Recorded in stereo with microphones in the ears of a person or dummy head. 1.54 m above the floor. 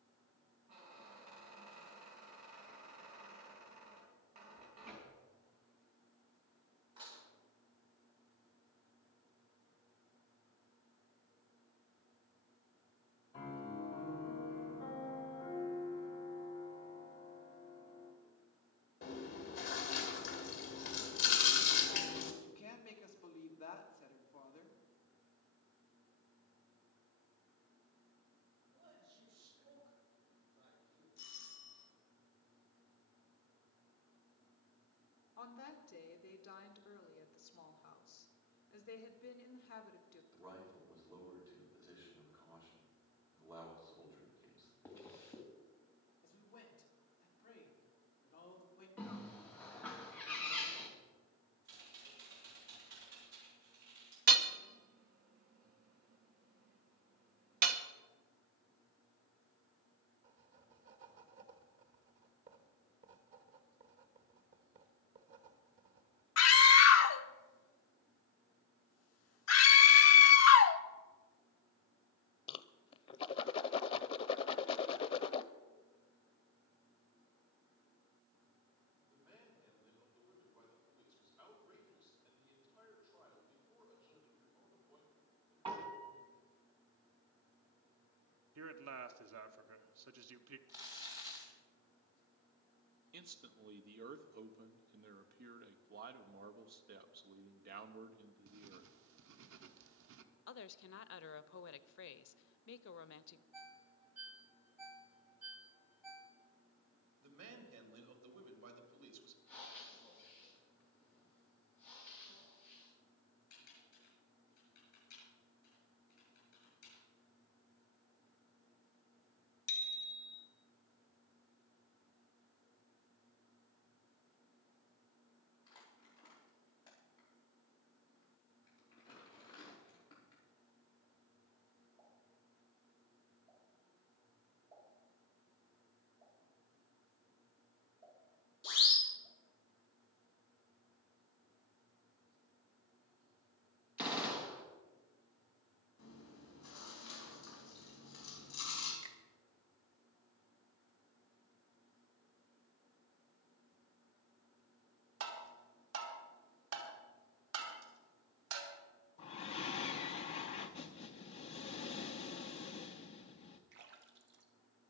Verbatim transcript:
You can't make us believe that, said her father. Why does she spoke like you? On that day they dined early at the small house, as they had been in the habit of doing. The rifle was lowered to a position of caution. Allow us, soldier, please. As we went, I prayed that all the way. Outrageous, and the entire trial before a judge of your own appointment. Here at last is Africa, such as you picked. Instantly the earth opened, and there appeared a flight of marble steps leading downward into the earth. Others cannot utter a poetic phrase, make a romantic. The manhandling of the women by the police was.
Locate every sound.
0.7 s a squeak: 45° right (ahead or behind), 5 m
7.0 s dishes clattering: 30° right (ahead or behind), 4.5 m
13.3 s a piano: 30° left (ahead or behind), 8.5 m
19.0 s chewing: 45° left (ahead or behind), 1.4 m
22.4 s a woman speaking: 40° left (ahead or behind), 1.8 m
28.7 s a man speaking: 70° right (ahead or behind), 6.5 m
31.2 s a doorbell: 55° left (ahead or behind), 5 m
35.4 s a woman speaking: 55° left (ahead or behind), 1.9 m
40.3 s a man speaking: 15° right (ahead or behind), 6.5 m
44.9 s a zipper: 10° left (ahead or behind), 2 m
46.2 s a man speaking: 45° left (ahead or behind), 3 m
49.0 s a bird: 10° left (ahead or behind), 2.5 m
51.6 s typing on a keyboard: 65° right (ahead or behind), 5.5 m
54.3 s hammering: 50° right (ahead or behind), 0.8 m
60.2 s writing: 45° right (ahead or behind), 1.2 m
66.4 s a scream: 80° left, 0.8 m
72.5 s a whoosh: 30° left (ahead or behind), 0.5 m
79.1 s a man speaking: 10° right (ahead or behind), 6.5 m
85.7 s a piano: 30° right (ahead or behind), 3 m
88.5 s a man speaking: 80° right, 0.9 m
90.7 s crumpling: 15° right (ahead or behind), 2.5 m
93.1 s a man speaking: 55° right (ahead or behind), 1.1 m
98.5 s writing: 70° right (ahead or behind), 1.0 m
100.5 s a woman speaking: 70° left (ahead or behind), 0.7 m
103.5 s a ringtone: 5° right (ahead or behind), 0.8 m
107.2 s a man speaking: 75° right (ahead or behind), 3 m
109.5 s breathing: 10° left (ahead or behind), 7 m
113.5 s typing on a keyboard: 60° left (ahead or behind), 7.5 m
119.7 s a bicycle bell: 65° left (ahead or behind), 2 m
125.7 s crumpling: 25° left (ahead or behind), 4 m
132.0 s a pop: 35° right (ahead or behind), 5 m
138.6 s a siren: 25° left (ahead or behind), 5 m
144.0 s a gunshot: 10° right (ahead or behind), 1.3 m
146.0 s chewing: 70° left (ahead or behind), 4 m
149.0 s a finger snap: 25° right (ahead or behind), 1.0 m
155.2 s tapping: 85° right, 3 m
159.2 s breathing: 35° left (ahead or behind), 0.8 m
163.7 s a splash: 65° right (ahead or behind), 1.7 m